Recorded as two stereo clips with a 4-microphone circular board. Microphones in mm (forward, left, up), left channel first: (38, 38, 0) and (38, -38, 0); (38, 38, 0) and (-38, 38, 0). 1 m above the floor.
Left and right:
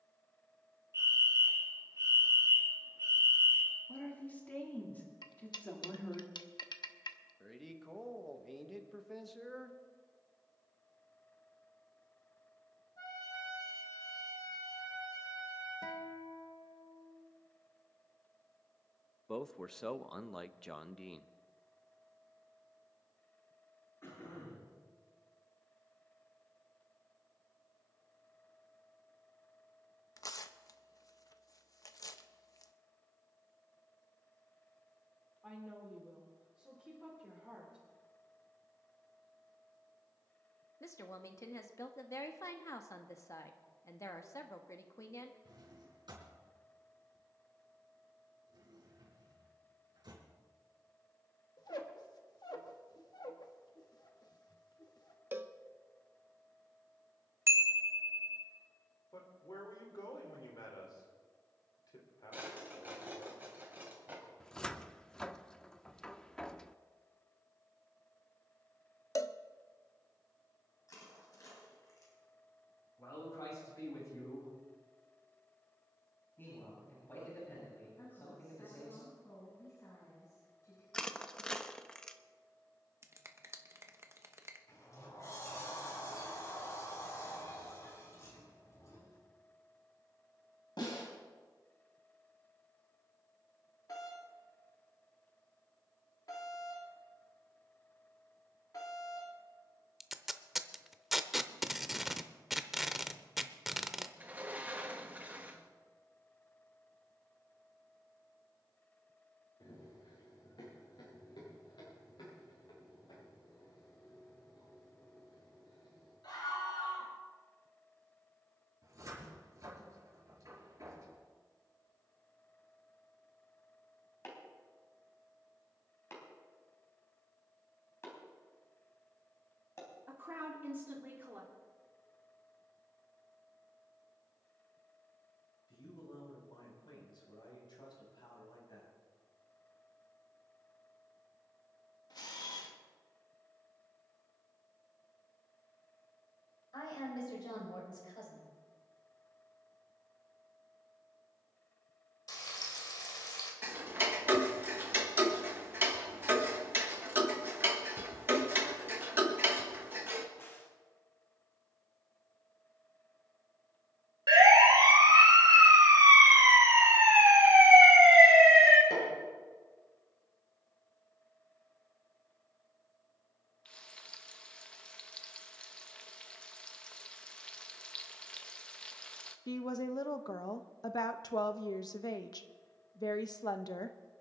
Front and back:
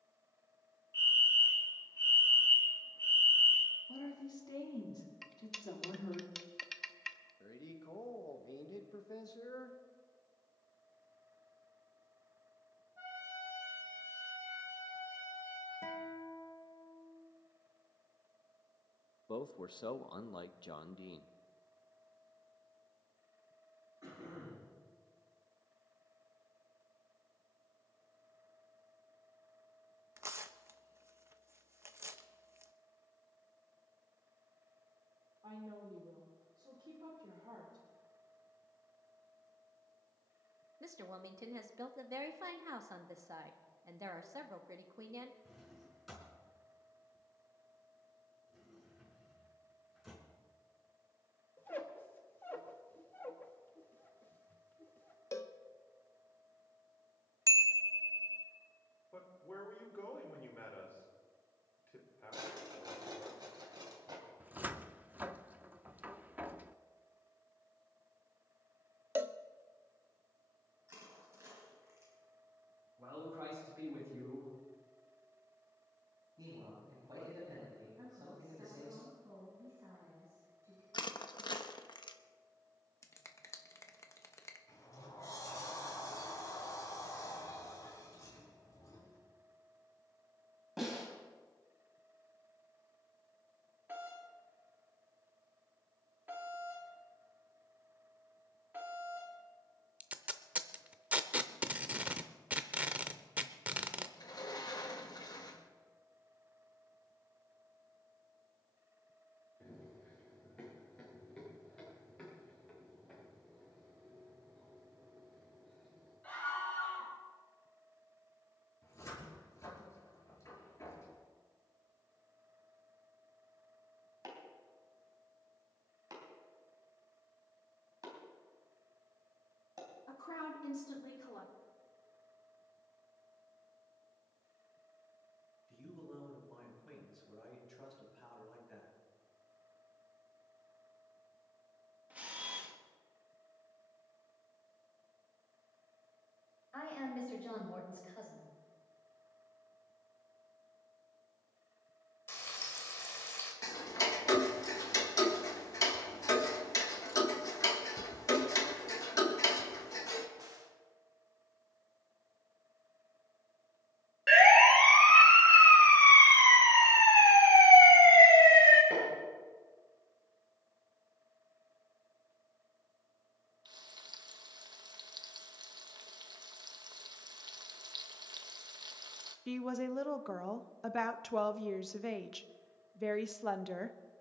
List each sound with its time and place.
0.9 s a fire alarm: 50° right, 3 m
3.9 s a woman speaking: 20° left, 2.5 m
5.2 s cutlery clinking: 85° left, 0.8 m
7.4 s a man speaking: straight ahead, 1.4 m
13.0 s a trumpet: 120° left, 8 m
15.8 s a guitar: 50° left, 1.4 m
19.3 s a man speaking: 5° left, 0.6 m
24.0 s throat clearing: 135° left, 9 m
30.2 s tearing paper: 125° left, 0.6 m
35.4 s a woman speaking: straight behind, 3 m
40.8 s a woman speaking: 135° left, 1.2 m
45.5 s a drawer: 95° right, 4 m
51.6 s a squeak: 65° left, 1.3 m
55.3 s a cowbell: 35° right, 0.7 m
57.5 s a chime: 145° right, 1.0 m
59.1 s a man speaking: 65° left, 3.5 m
62.3 s a drawer: 155° right, 3 m
64.4 s a cupboard door: 155° left, 0.5 m
69.2 s a cowbell: 120° left, 0.6 m
70.9 s crushing: 130° left, 4.5 m
73.0 s a man speaking: 125° left, 7.5 m
76.4 s a man speaking: 145° left, 8.5 m
78.0 s a woman speaking: 130° left, 6.5 m
80.9 s crushing: 10° left, 0.9 m
83.0 s a finger snap: 45° right, 1.1 m
84.7 s a sliding door: 45° left, 5 m
90.8 s a snare drum: 95° left, 5.5 m
93.9 s a doorbell: 115° left, 3 m
100.0 s tape being pulled: 170° right, 0.7 m
104.2 s a sliding door: 25° right, 1.3 m
109.6 s running footsteps: 70° left, 5.5 m; by 116.1 s 90° left, 9.5 m
116.2 s a scream: 70° left, 6 m
118.8 s a cupboard door: 50° right, 5 m
124.2 s chopping: 140° left, 3.5 m
130.1 s a woman speaking: 30° right, 2.5 m
135.7 s a man speaking: 85° left, 5.5 m
142.1 s a camera shutter: 110° left, 1.4 m
146.7 s a woman speaking: 70° left, 4.5 m
152.3 s frying: 55° left, 3 m
153.6 s ticking: 35° right, 1.4 m
160.4 s a crack: 145° left, 1.8 m
164.3 s a siren: 95° right, 4.5 m; by 168.8 s 5° right, 5 m
168.9 s hammering: 110° left, 8 m
173.7 s frying: 165° left, 0.7 m
179.5 s a woman speaking: 90° left, 0.8 m